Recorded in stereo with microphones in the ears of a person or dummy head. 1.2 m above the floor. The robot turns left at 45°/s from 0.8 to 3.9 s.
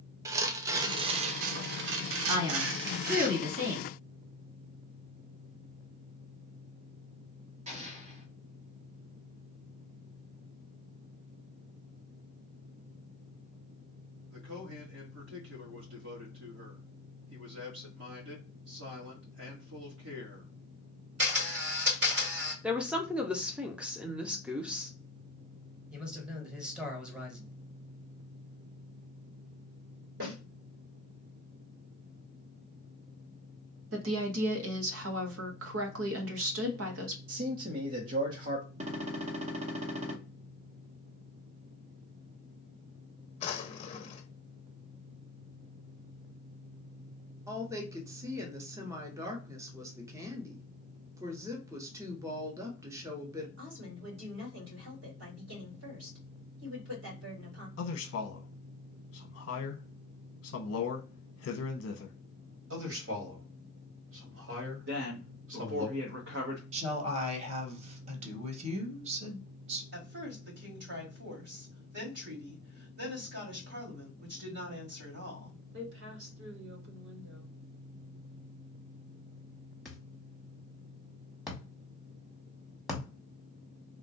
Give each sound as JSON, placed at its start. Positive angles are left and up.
{"t": 0.2, "sound": "tearing paper", "azimuth_deg": -25, "distance_m": 0.6}
{"t": 2.3, "sound": "a man speaking", "azimuth_deg": -20, "distance_m": 2.0}
{"t": 7.7, "sound": "an explosion", "side_deg": -35, "distance_m": 0.8}
{"t": 14.3, "sound": "a man speaking", "side_deg": -75, "distance_m": 1.5}
{"t": 21.2, "sound": "a camera shutter", "side_deg": -60, "distance_m": 1.8}
{"t": 22.6, "sound": "a woman speaking", "side_deg": -5, "distance_m": 0.5}
{"t": 25.9, "sound": "a man speaking", "side_deg": -10, "distance_m": 1.2}
{"t": 30.2, "sound": "a snare drum", "side_deg": -70, "distance_m": 1.8}
{"t": 33.9, "sound": "a woman speaking", "side_deg": -85, "distance_m": 1.0}
{"t": 37.3, "sound": "a man speaking", "side_deg": -55, "distance_m": 0.7}
{"t": 38.8, "sound": "a gunshot", "side_deg": -40, "distance_m": 0.8}
{"t": 43.4, "sound": "a drawer", "side_deg": 35, "distance_m": 0.6}
{"t": 47.5, "sound": "a woman speaking", "side_deg": -20, "distance_m": 0.8}
{"t": 53.6, "sound": "a woman speaking", "side_deg": -75, "distance_m": 2.0}
{"t": 57.8, "sound": "a man speaking", "side_deg": 75, "distance_m": 0.9}
{"t": 62.7, "sound": "a man speaking", "side_deg": -75, "distance_m": 1.9}
{"t": 64.9, "sound": "a woman speaking", "side_deg": -75, "distance_m": 1.0}
{"t": 66.7, "sound": "a woman speaking", "side_deg": -40, "distance_m": 1.1}
{"t": 69.9, "sound": "a woman speaking", "side_deg": -65, "distance_m": 1.9}
{"t": 75.7, "sound": "a woman speaking", "side_deg": -75, "distance_m": 1.2}
{"t": 79.8, "sound": "a thud", "side_deg": 0, "distance_m": 1.1}